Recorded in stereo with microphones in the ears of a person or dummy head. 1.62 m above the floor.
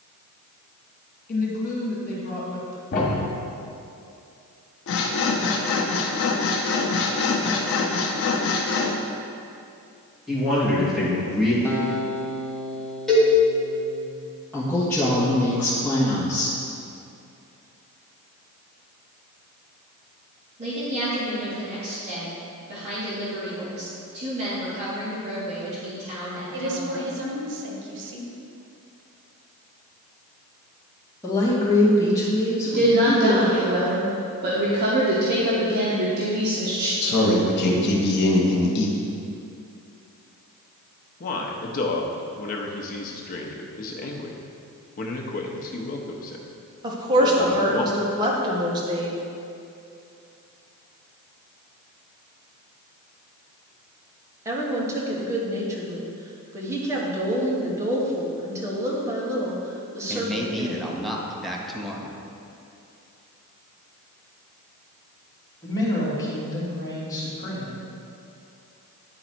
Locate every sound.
1.3 s a woman speaking: 45° left (ahead or behind), 2.5 m
2.9 s a thud: 45° left (ahead or behind), 1.8 m
4.9 s sawing: 60° left (ahead or behind), 0.7 m
10.3 s a man speaking: 5° right (ahead or behind), 2.5 m
11.7 s a guitar: 10° left (ahead or behind), 1.0 m
13.1 s a cowbell: centre (ahead or behind), 1.9 m
14.5 s a woman speaking: 10° left (ahead or behind), 1.4 m
20.6 s a woman speaking: 35° right (ahead or behind), 2.5 m
26.5 s a woman speaking: 70° right (ahead or behind), 1.7 m
31.2 s a woman speaking: 15° left (ahead or behind), 2.5 m
32.6 s a woman speaking: 55° right (ahead or behind), 1.1 m
37.0 s a man speaking: 55° left (ahead or behind), 1.5 m
41.2 s a man speaking: 45° left (ahead or behind), 0.9 m
46.8 s a woman speaking: 20° right (ahead or behind), 1.5 m
54.5 s a woman speaking: 15° right (ahead or behind), 1.4 m
60.1 s a man speaking: centre (ahead or behind), 0.9 m
65.6 s a man speaking: 20° left (ahead or behind), 2 m